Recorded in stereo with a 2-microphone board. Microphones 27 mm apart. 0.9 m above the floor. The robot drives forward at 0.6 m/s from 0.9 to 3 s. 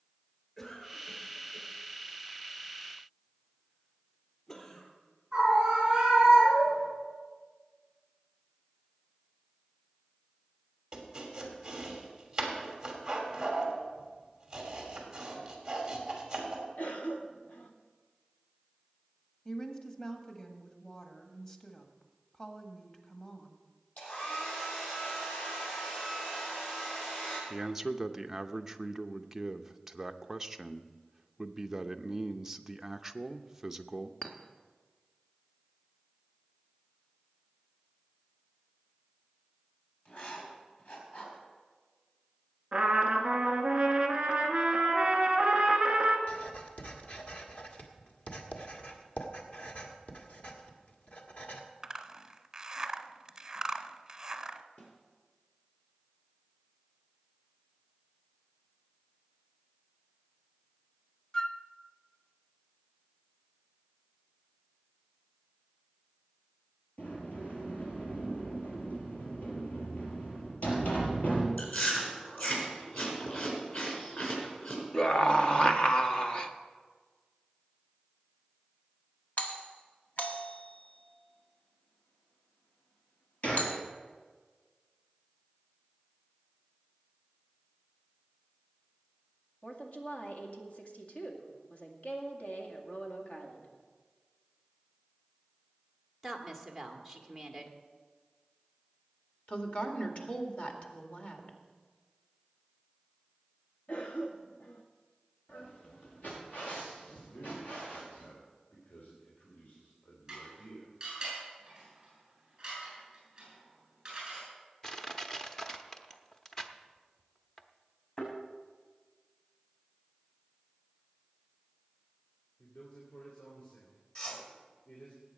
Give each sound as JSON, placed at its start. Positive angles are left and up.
{"t": 0.6, "sound": "a cough", "side_deg": 20, "distance_m": 4.5}
{"t": 5.3, "sound": "a scream", "side_deg": -30, "distance_m": 7.0}
{"t": 10.9, "sound": "chopping", "side_deg": -20, "distance_m": 2.5}
{"t": 16.8, "sound": "a cough", "side_deg": 55, "distance_m": 1.5}
{"t": 19.4, "sound": "a woman speaking", "side_deg": 30, "distance_m": 1.6}
{"t": 24.0, "sound": "a hair dryer", "side_deg": 80, "distance_m": 7.0}
{"t": 27.5, "sound": "a man speaking", "side_deg": -10, "distance_m": 0.6}
{"t": 34.2, "sound": "a clink", "side_deg": 35, "distance_m": 1.2}
{"t": 40.0, "sound": "writing", "side_deg": 65, "distance_m": 4.0}
{"t": 42.7, "sound": "a trumpet", "side_deg": -35, "distance_m": 1.8}
{"t": 46.3, "sound": "writing", "side_deg": 60, "distance_m": 1.6}
{"t": 51.8, "sound": "a zipper", "side_deg": -25, "distance_m": 0.8}
{"t": 54.8, "sound": "a snare drum", "side_deg": 65, "distance_m": 3.5}
{"t": 61.3, "sound": "a flute", "side_deg": 40, "distance_m": 0.5}
{"t": 67.0, "sound": "a sliding door", "side_deg": 65, "distance_m": 4.0}
{"t": 71.6, "sound": "chewing", "side_deg": 60, "distance_m": 4.5}
{"t": 74.9, "sound": "a scream", "side_deg": 30, "distance_m": 1.1}
{"t": 79.4, "sound": "a doorbell", "side_deg": 60, "distance_m": 1.3}
{"t": 83.4, "sound": "a gunshot", "side_deg": 45, "distance_m": 4.5}
{"t": 89.6, "sound": "a woman speaking", "side_deg": 50, "distance_m": 2.0}
{"t": 96.2, "sound": "a woman speaking", "side_deg": -5, "distance_m": 1.6}
{"t": 99.5, "sound": "a woman speaking", "side_deg": 55, "distance_m": 1.9}
{"t": 103.9, "sound": "a cough", "side_deg": 70, "distance_m": 0.9}
{"t": 105.5, "sound": "footsteps", "side_deg": 70, "distance_m": 5.0}
{"t": 107.3, "sound": "a man speaking", "side_deg": 75, "distance_m": 3.0}
{"t": 110.3, "sound": "dishes clattering", "side_deg": -20, "distance_m": 7.5}
{"t": 114.8, "sound": "crushing", "side_deg": 15, "distance_m": 0.8}
{"t": 118.2, "sound": "a thud", "side_deg": 45, "distance_m": 6.0}
{"t": 122.6, "sound": "a man speaking", "side_deg": 70, "distance_m": 2.5}
{"t": 124.2, "sound": "a whoosh", "side_deg": 40, "distance_m": 1.8}